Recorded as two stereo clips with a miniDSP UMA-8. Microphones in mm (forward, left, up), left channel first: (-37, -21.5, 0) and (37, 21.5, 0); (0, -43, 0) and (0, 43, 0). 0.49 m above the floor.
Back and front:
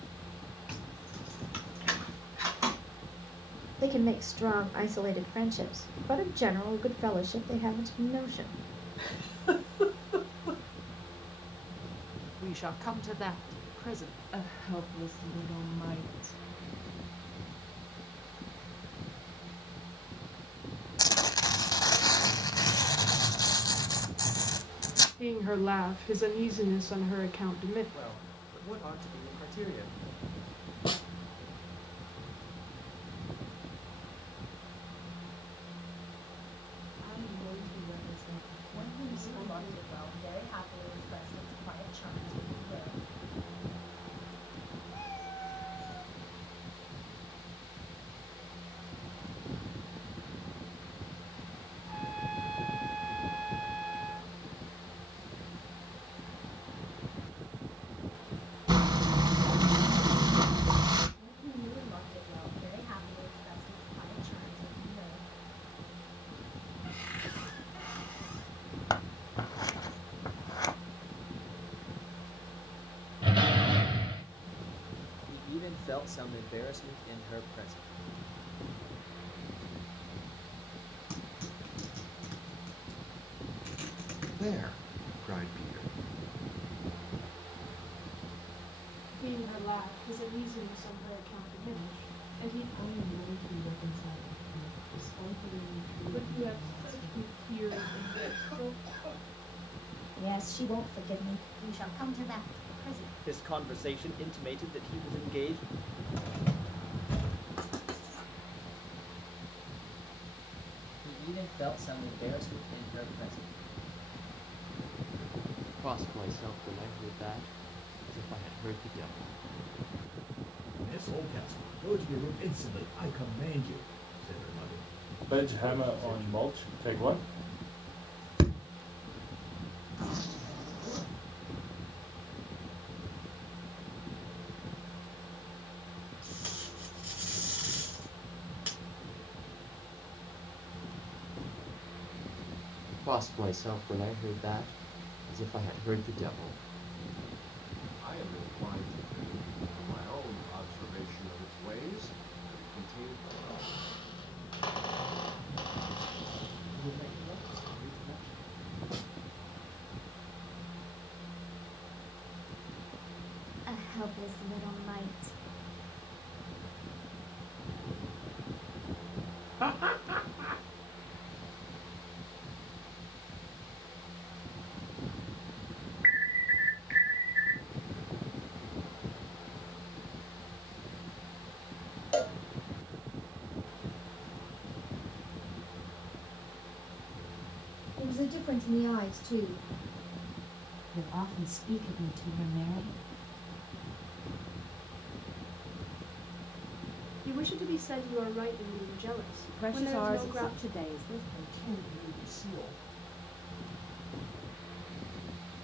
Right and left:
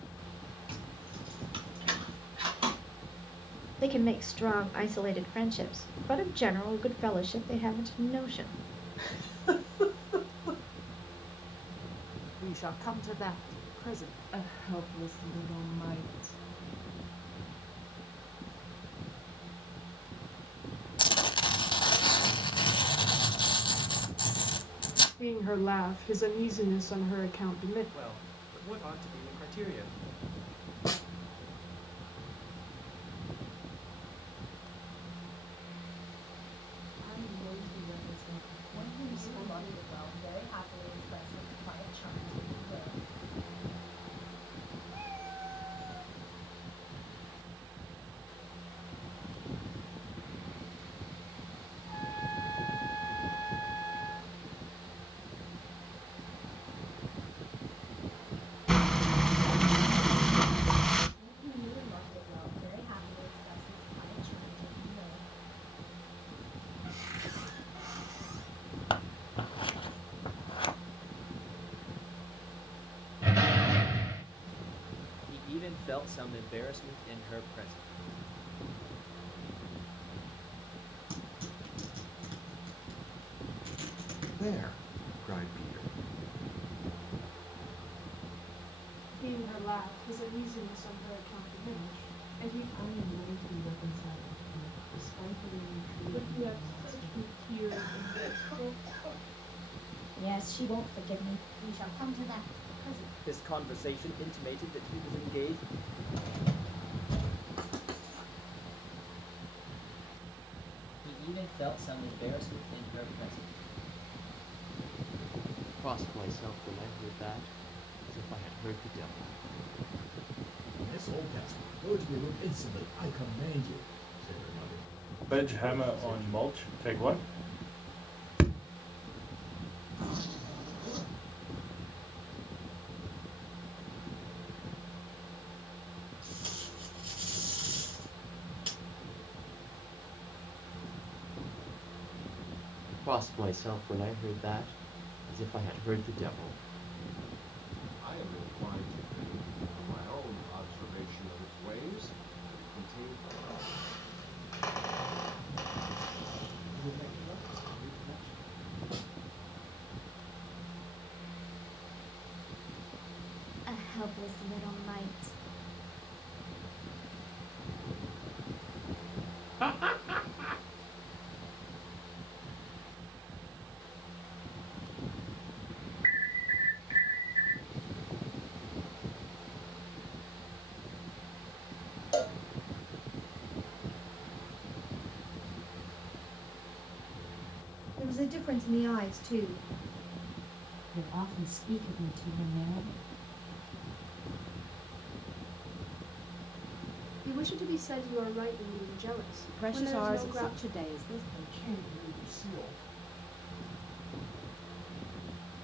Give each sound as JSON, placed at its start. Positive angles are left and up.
{"t": 0.7, "sound": "keys jangling", "azimuth_deg": 105, "distance_m": 3.5}
{"t": 3.8, "sound": "a woman speaking", "azimuth_deg": -10, "distance_m": 1.1}
{"t": 9.0, "sound": "a giggle", "azimuth_deg": -130, "distance_m": 3.0}
{"t": 12.4, "sound": "a woman speaking", "azimuth_deg": -60, "distance_m": 0.8}
{"t": 14.3, "sound": "a woman speaking", "azimuth_deg": -100, "distance_m": 0.7}
{"t": 21.0, "sound": "tearing paper", "azimuth_deg": -110, "distance_m": 0.5}
{"t": 25.2, "sound": "a woman speaking", "azimuth_deg": -40, "distance_m": 1.2}
{"t": 27.9, "sound": "a man speaking", "azimuth_deg": 170, "distance_m": 1.7}
{"t": 30.9, "sound": "a snare drum", "azimuth_deg": -135, "distance_m": 1.1}
{"t": 37.0, "sound": "a woman speaking", "azimuth_deg": 65, "distance_m": 4.0}
{"t": 38.7, "sound": "a woman speaking", "azimuth_deg": -105, "distance_m": 3.0}
{"t": 44.9, "sound": "a cat meowing", "azimuth_deg": 155, "distance_m": 1.1}
{"t": 51.8, "sound": "a trumpet", "azimuth_deg": -55, "distance_m": 1.9}
{"t": 58.7, "sound": "breathing", "azimuth_deg": -5, "distance_m": 0.7}
{"t": 61.2, "sound": "a woman speaking", "azimuth_deg": 85, "distance_m": 4.5}
{"t": 66.8, "sound": "a cupboard door", "azimuth_deg": 140, "distance_m": 1.9}
{"t": 68.9, "sound": "scissors", "azimuth_deg": -105, "distance_m": 0.5}
{"t": 73.2, "sound": "a door slam", "azimuth_deg": 45, "distance_m": 1.9}
{"t": 75.3, "sound": "a man speaking", "azimuth_deg": -160, "distance_m": 0.8}
{"t": 81.1, "sound": "tearing paper", "azimuth_deg": 95, "distance_m": 4.5}
{"t": 84.4, "sound": "a man speaking", "azimuth_deg": -50, "distance_m": 1.4}
{"t": 89.2, "sound": "a woman speaking", "azimuth_deg": -135, "distance_m": 3.0}
{"t": 92.7, "sound": "a woman speaking", "azimuth_deg": -145, "distance_m": 2.5}
{"t": 96.1, "sound": "a woman speaking", "azimuth_deg": 75, "distance_m": 4.0}
{"t": 97.7, "sound": "a cough", "azimuth_deg": 45, "distance_m": 3.0}
{"t": 100.2, "sound": "a woman speaking", "azimuth_deg": -105, "distance_m": 2.5}
{"t": 101.6, "sound": "a woman speaking", "azimuth_deg": 120, "distance_m": 2.5}
{"t": 103.3, "sound": "a man speaking", "azimuth_deg": -45, "distance_m": 1.1}
{"t": 105.8, "sound": "a cupboard door", "azimuth_deg": -80, "distance_m": 2.5}
{"t": 107.6, "sound": "writing", "azimuth_deg": 95, "distance_m": 3.5}
{"t": 111.0, "sound": "a man speaking", "azimuth_deg": -110, "distance_m": 2.5}
{"t": 115.8, "sound": "a woman speaking", "azimuth_deg": -25, "distance_m": 0.8}
{"t": 120.8, "sound": "a man speaking", "azimuth_deg": 100, "distance_m": 1.8}
{"t": 125.3, "sound": "hammering", "azimuth_deg": 15, "distance_m": 1.4}
{"t": 129.9, "sound": "a zipper", "azimuth_deg": 80, "distance_m": 4.0}
{"t": 136.2, "sound": "tape being pulled", "azimuth_deg": 100, "distance_m": 4.0}
{"t": 143.1, "sound": "a woman speaking", "azimuth_deg": 45, "distance_m": 1.5}
{"t": 148.0, "sound": "a man speaking", "azimuth_deg": 85, "distance_m": 3.0}
{"t": 153.2, "sound": "a squeak", "azimuth_deg": -140, "distance_m": 1.2}
{"t": 156.8, "sound": "a man speaking", "azimuth_deg": 65, "distance_m": 3.0}
{"t": 158.9, "sound": "a snare drum", "azimuth_deg": 75, "distance_m": 4.0}
{"t": 163.7, "sound": "a woman speaking", "azimuth_deg": -20, "distance_m": 1.2}
{"t": 169.6, "sound": "laughter", "azimuth_deg": 5, "distance_m": 1.5}
{"t": 176.0, "sound": "an alarm", "azimuth_deg": 100, "distance_m": 1.8}
{"t": 182.1, "sound": "a cowbell", "azimuth_deg": -80, "distance_m": 1.3}
{"t": 188.0, "sound": "a woman speaking", "azimuth_deg": -160, "distance_m": 1.9}
{"t": 190.9, "sound": "a woman speaking", "azimuth_deg": 110, "distance_m": 3.5}
{"t": 197.2, "sound": "a woman speaking", "azimuth_deg": 80, "distance_m": 1.4}
{"t": 199.5, "sound": "a woman speaking", "azimuth_deg": -170, "distance_m": 0.7}
{"t": 201.3, "sound": "a woman speaking", "azimuth_deg": 170, "distance_m": 2.0}